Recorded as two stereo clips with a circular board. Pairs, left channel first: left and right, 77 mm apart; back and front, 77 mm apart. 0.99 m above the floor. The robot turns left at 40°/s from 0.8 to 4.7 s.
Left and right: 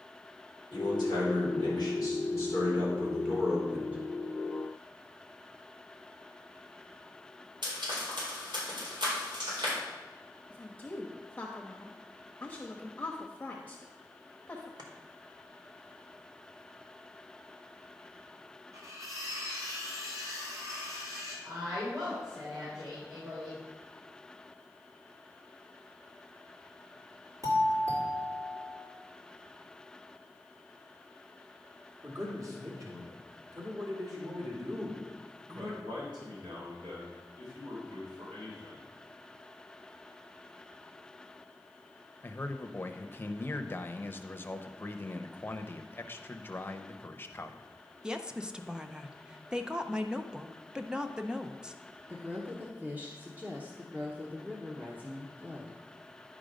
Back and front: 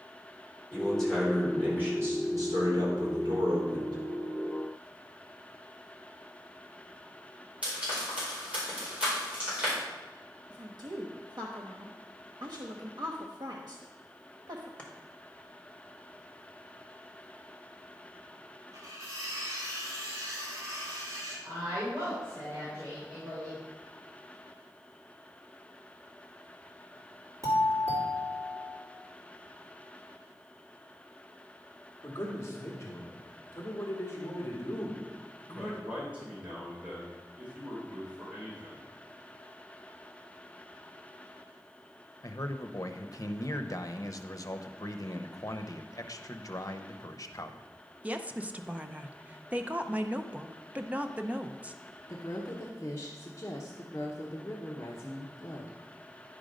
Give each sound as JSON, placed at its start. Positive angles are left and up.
{"t": 0.7, "sound": "a man speaking", "azimuth_deg": 105, "distance_m": 4.0}
{"t": 7.6, "sound": "frying", "azimuth_deg": -75, "distance_m": 4.5}
{"t": 10.5, "sound": "a woman speaking", "azimuth_deg": 20, "distance_m": 1.0}
{"t": 14.8, "sound": "chopping", "azimuth_deg": -105, "distance_m": 1.5}
{"t": 18.7, "sound": "cutlery clinking", "azimuth_deg": -45, "distance_m": 3.0}
{"t": 21.4, "sound": "a woman speaking", "azimuth_deg": -50, "distance_m": 3.0}
{"t": 27.4, "sound": "a doorbell", "azimuth_deg": -45, "distance_m": 2.5}
{"t": 32.0, "sound": "a man speaking", "azimuth_deg": -130, "distance_m": 2.0}
{"t": 35.5, "sound": "a man speaking", "azimuth_deg": -70, "distance_m": 3.0}
{"t": 42.2, "sound": "a man speaking", "azimuth_deg": 150, "distance_m": 0.7}
{"t": 48.0, "sound": "a woman speaking", "azimuth_deg": -30, "distance_m": 0.5}
{"t": 52.1, "sound": "a woman speaking", "azimuth_deg": -150, "distance_m": 0.9}